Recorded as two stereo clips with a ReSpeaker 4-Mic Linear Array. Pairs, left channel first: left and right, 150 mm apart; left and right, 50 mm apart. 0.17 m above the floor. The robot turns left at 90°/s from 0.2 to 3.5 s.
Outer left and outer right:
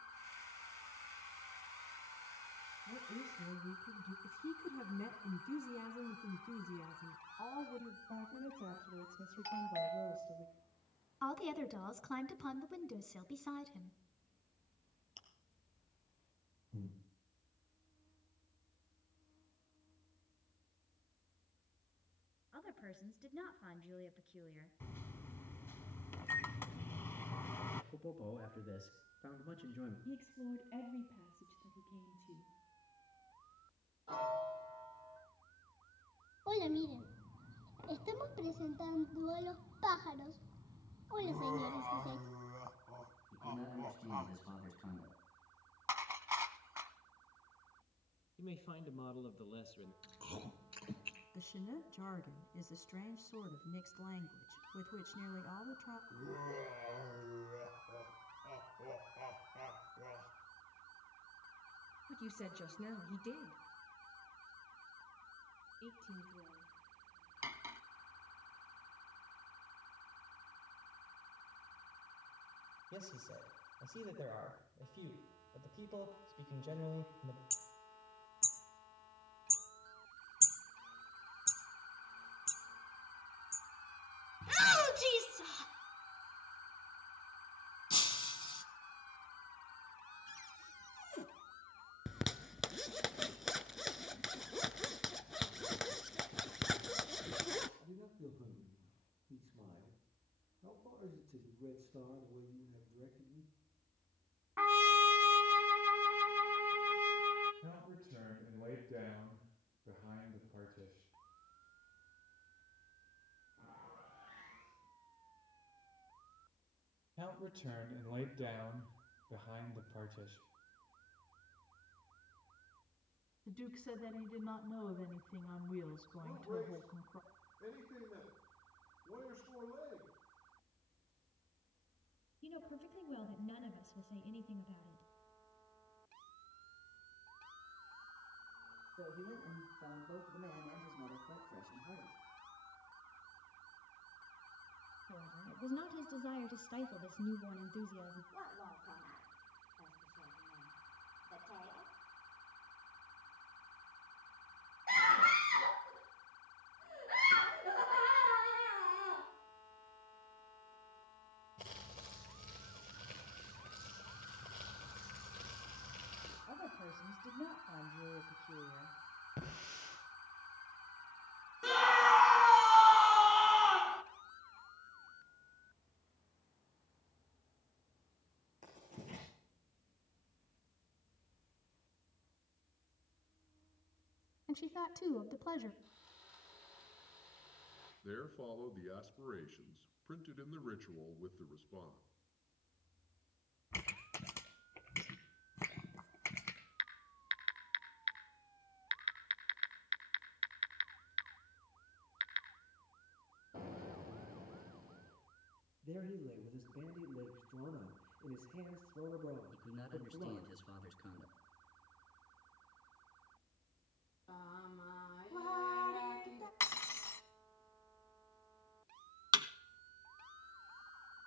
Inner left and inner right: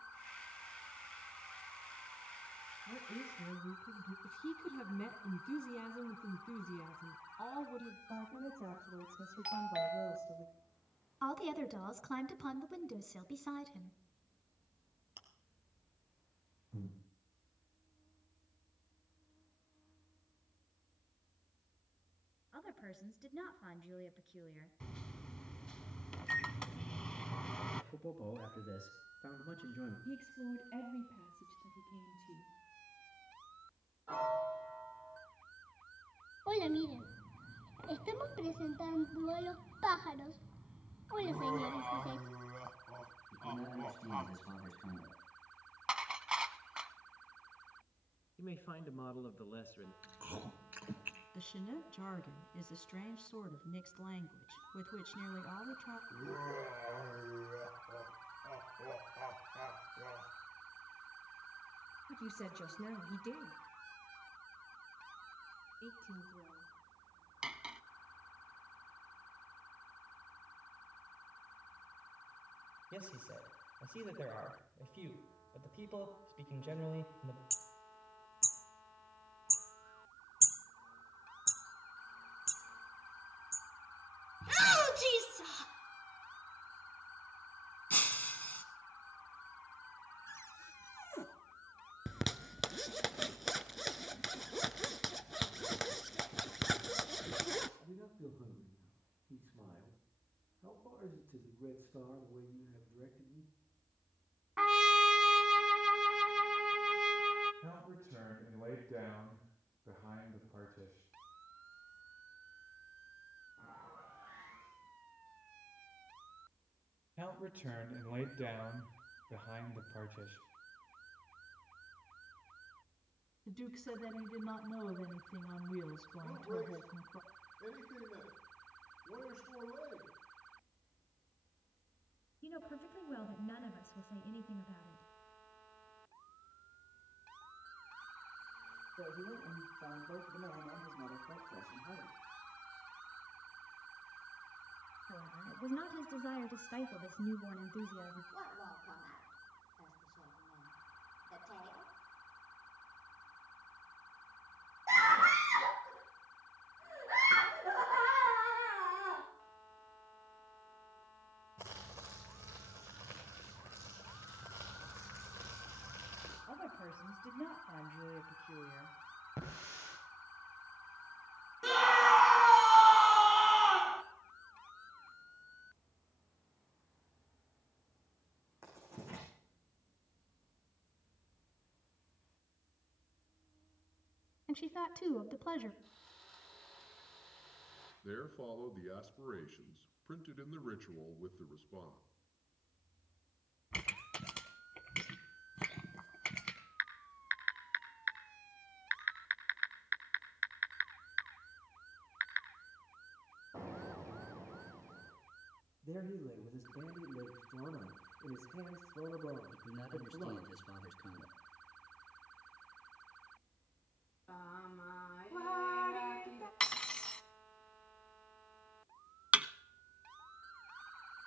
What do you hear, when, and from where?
2.9 s a woman speaking: 120° left, 2 m; by 4.1 s 65° left, 2 m
4.2 s a woman speaking: 20° left (ahead or behind), 1.4 m
8.1 s a woman speaking: 60° right (ahead or behind), 6 m
9.4 s a doorbell: 20° right (ahead or behind), 3 m
11.2 s a woman speaking: 5° left (ahead or behind), 1.6 m
15.2 s chewing: 50° right (ahead or behind), 2 m
16.7 s breathing: 70° right (ahead or behind), 6.5 m
22.5 s a woman speaking: 5° right (ahead or behind), 2 m
24.8 s a microwave: 15° left (ahead or behind), 0.8 m
27.9 s a man speaking: 5° left (ahead or behind), 2.5 m
30.1 s a woman speaking: 15° left (ahead or behind), 2.5 m
34.1 s a piano: 35° right (ahead or behind), 6 m
36.5 s a child speaking: 25° right (ahead or behind), 0.7 m
41.2 s laughter: 20° right (ahead or behind), 1.1 m
43.3 s a man speaking: 5° right (ahead or behind), 8.5 m
45.9 s dishes clattering: 20° right (ahead or behind), 0.7 m
48.4 s a man speaking: 45° left (ahead or behind), 1.3 m
50.0 s chewing: 40° right (ahead or behind), 2 m
51.3 s a woman speaking: 20° left (ahead or behind), 1.2 m
56.1 s laughter: 60° right (ahead or behind), 2.5 m
62.1 s a woman speaking: 5° left (ahead or behind), 2.5 m
65.8 s a woman speaking: 45° right (ahead or behind), 2 m
67.4 s cutlery clinking: 20° right (ahead or behind), 0.6 m
72.9 s a man speaking: 30° right (ahead or behind), 4.5 m
77.5 s hammering: centre (ahead or behind), 0.7 m
84.4 s a shout: 5° right (ahead or behind), 1.8 m
87.9 s breaking glass: 35° left (ahead or behind), 1.0 m
90.3 s a cupboard door: 60° left (ahead or behind), 1.5 m
92.1 s a zipper: centre (ahead or behind), 0.7 m
97.8 s a man speaking: 45° right (ahead or behind), 8 m
104.6 s a trumpet: 15° right (ahead or behind), 0.9 m
107.6 s a man speaking: 75° right (ahead or behind), 5.5 m
113.6 s a zipper: 55° right (ahead or behind), 7 m
117.2 s a man speaking: 35° right (ahead or behind), 3.5 m
123.5 s a woman speaking: 5° left (ahead or behind), 1.6 m
126.2 s a man speaking: 15° right (ahead or behind), 9.5 m
132.4 s a woman speaking: 50° left (ahead or behind), 2 m
139.0 s a man speaking: 80° right, 7 m
145.1 s a woman speaking: 35° left (ahead or behind), 2.0 m
148.3 s a woman speaking: 10° right (ahead or behind), 7.5 m
154.9 s a scream: 80° right, 7.5 m
161.6 s crumpling: 60° right (ahead or behind), 9 m
166.5 s a woman speaking: 25° right (ahead or behind), 3.5 m
169.4 s a hiss: 65° right (ahead or behind), 8 m
171.6 s a scream: centre (ahead or behind), 1.1 m
178.6 s writing: 60° right (ahead or behind), 8 m
184.5 s a woman speaking: 25° left (ahead or behind), 1.1 m
185.8 s sawing: 5° right (ahead or behind), 6 m
188.0 s a man speaking: centre (ahead or behind), 2 m
193.7 s a pop: 20° left (ahead or behind), 1.5 m
196.8 s typing on a keyboard: 45° right (ahead or behind), 1.2 m
203.5 s an explosion: 75° right (ahead or behind), 4 m
205.8 s a man speaking: 75° right (ahead or behind), 5 m
209.5 s a man speaking: centre (ahead or behind), 2.5 m
214.3 s singing: 35° left (ahead or behind), 0.8 m
216.6 s cutlery clinking: 20° left (ahead or behind), 0.6 m
219.3 s a thud: 30° right (ahead or behind), 0.7 m